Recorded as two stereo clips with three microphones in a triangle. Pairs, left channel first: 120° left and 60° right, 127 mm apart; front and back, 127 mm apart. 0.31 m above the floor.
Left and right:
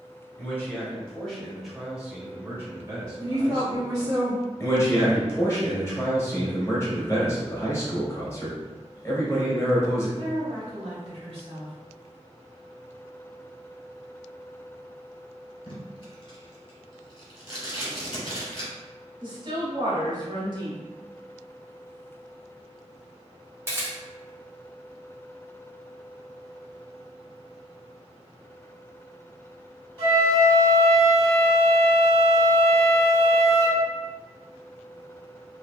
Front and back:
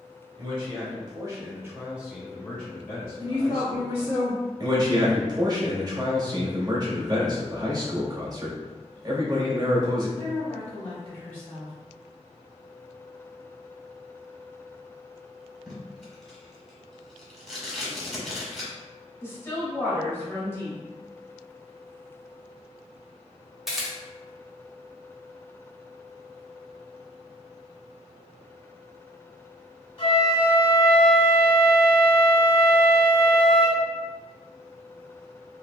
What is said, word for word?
In which she acted portion in the trial scene of The Merchant of Venice. You thought we were so... In which she acted portion in the trial scene of The Merchant of Venice at the high school concert. Everybody in Mariposa... Clara recollected herself. The still waters run deep.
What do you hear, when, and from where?
0.4 s a man speaking: 175° right, 1.3 m; by 4.2 s 25° right, 1.4 m
3.2 s a woman speaking: 10° right, 1.4 m
4.6 s a man speaking: 165° left, 1.0 m
10.2 s a woman speaking: 55° right, 1.8 m
15.7 s tape being pulled: 95° left, 1.0 m
19.2 s a woman speaking: 60° right, 1.1 m
23.7 s a camera shutter: 100° right, 0.9 m
30.0 s a flute: 30° right, 2.0 m